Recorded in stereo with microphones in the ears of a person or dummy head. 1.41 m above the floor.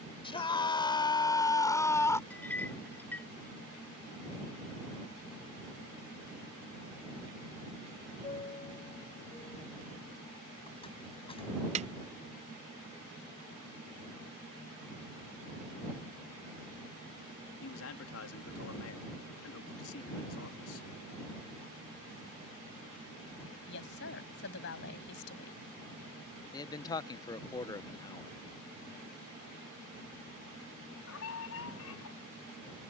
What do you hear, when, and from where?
0.2 s a scream: 25° left (ahead or behind); by 2.2 s 10° left (ahead or behind)
2.3 s a clink: 10° left (ahead or behind)
8.2 s a chime: 25° left (ahead or behind)
11.8 s a snare drum: 40° right (ahead or behind)
17.6 s a man speaking: 75° left (ahead or behind)
23.6 s a woman speaking: 70° left (ahead or behind)
26.5 s a man speaking: 25° left (ahead or behind)
31.1 s a scream: 85° left